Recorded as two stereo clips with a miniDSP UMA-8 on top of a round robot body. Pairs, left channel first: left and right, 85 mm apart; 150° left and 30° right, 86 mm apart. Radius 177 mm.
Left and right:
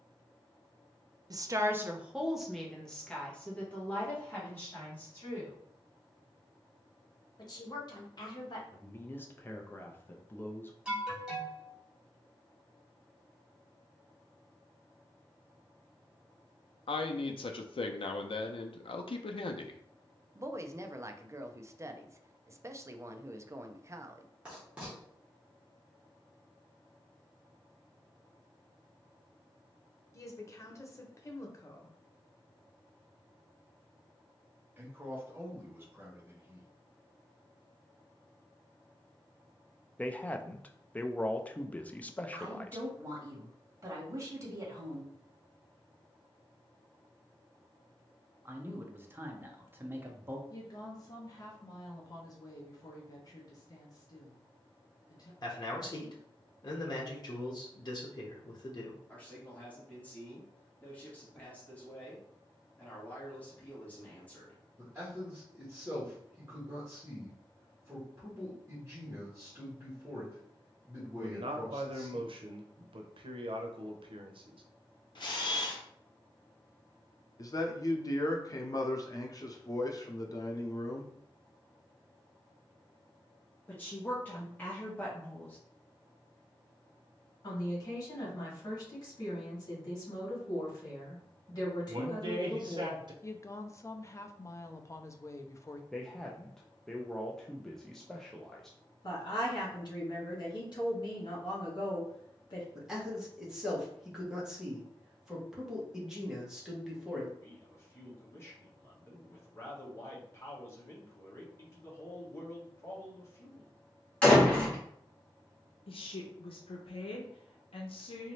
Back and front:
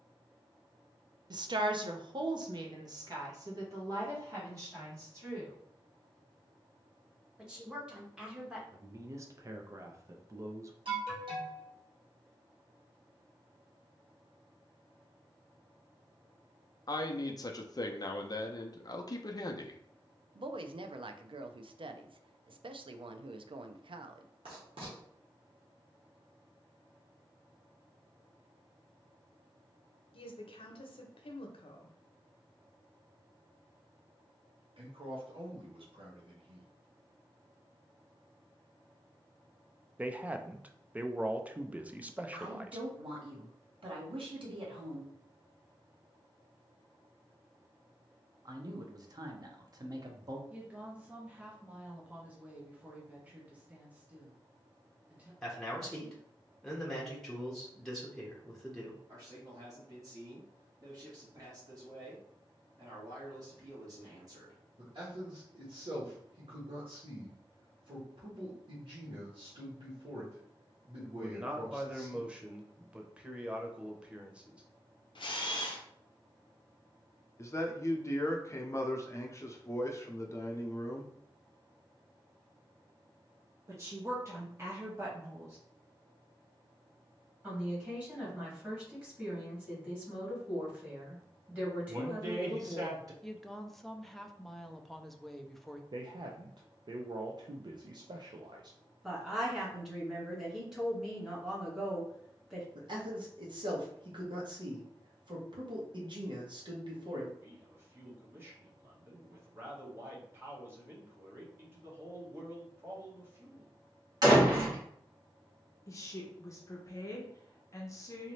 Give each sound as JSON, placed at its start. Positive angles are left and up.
{"t": 1.3, "sound": "a woman speaking", "azimuth_deg": -55, "distance_m": 0.7}
{"t": 7.4, "sound": "a woman speaking", "azimuth_deg": 50, "distance_m": 1.3}
{"t": 8.7, "sound": "a woman speaking", "azimuth_deg": 25, "distance_m": 0.7}
{"t": 10.8, "sound": "an alarm", "azimuth_deg": -10, "distance_m": 1.7}
{"t": 16.9, "sound": "a man speaking", "azimuth_deg": 105, "distance_m": 0.5}
{"t": 20.4, "sound": "a woman speaking", "azimuth_deg": -35, "distance_m": 0.5}
{"t": 24.4, "sound": "writing", "azimuth_deg": -10, "distance_m": 1.1}
{"t": 30.1, "sound": "a woman speaking", "azimuth_deg": 150, "distance_m": 0.8}
{"t": 34.8, "sound": "a man speaking", "azimuth_deg": -25, "distance_m": 1.2}
{"t": 40.0, "sound": "a man speaking", "azimuth_deg": 30, "distance_m": 0.6}
{"t": 42.3, "sound": "a woman speaking", "azimuth_deg": -35, "distance_m": 1.6}
{"t": 48.5, "sound": "a man speaking", "azimuth_deg": -30, "distance_m": 1.0}
{"t": 50.5, "sound": "a woman speaking", "azimuth_deg": 45, "distance_m": 0.8}
{"t": 55.4, "sound": "a man speaking", "azimuth_deg": 65, "distance_m": 1.2}
{"t": 59.1, "sound": "a man speaking", "azimuth_deg": 20, "distance_m": 1.9}
{"t": 64.8, "sound": "a man speaking", "azimuth_deg": -10, "distance_m": 1.7}
{"t": 71.2, "sound": "a man speaking", "azimuth_deg": -105, "distance_m": 0.7}
{"t": 75.2, "sound": "a camera shutter", "azimuth_deg": 125, "distance_m": 0.7}
{"t": 77.4, "sound": "a man speaking", "azimuth_deg": 110, "distance_m": 1.0}
{"t": 83.7, "sound": "a woman speaking", "azimuth_deg": 25, "distance_m": 1.1}
{"t": 87.4, "sound": "a woman speaking", "azimuth_deg": 45, "distance_m": 2.5}
{"t": 91.9, "sound": "a man speaking", "azimuth_deg": -70, "distance_m": 1.2}
{"t": 93.2, "sound": "a woman speaking", "azimuth_deg": 65, "distance_m": 0.7}
{"t": 95.9, "sound": "a man speaking", "azimuth_deg": 5, "distance_m": 0.5}
{"t": 99.0, "sound": "a woman speaking", "azimuth_deg": 55, "distance_m": 2.0}
{"t": 102.8, "sound": "a man speaking", "azimuth_deg": -5, "distance_m": 1.5}
{"t": 107.4, "sound": "a man speaking", "azimuth_deg": 35, "distance_m": 1.5}
{"t": 114.2, "sound": "a door slam", "azimuth_deg": 15, "distance_m": 2.0}
{"t": 115.9, "sound": "a woman speaking", "azimuth_deg": 95, "distance_m": 0.8}